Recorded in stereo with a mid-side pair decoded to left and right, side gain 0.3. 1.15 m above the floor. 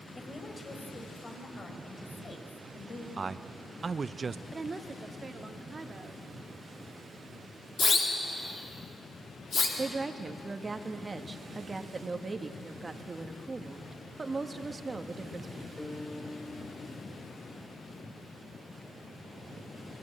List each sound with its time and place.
0.1 s a woman speaking: 40° left, 5.5 m; by 3.1 s 60° left, 5.5 m
3.2 s a man speaking: 50° right, 0.6 m
4.5 s a woman speaking: 45° right, 2 m
7.8 s a siren: 60° left, 4 m
9.8 s a woman speaking: 40° right, 1.7 m
15.8 s a piano: 20° left, 1.4 m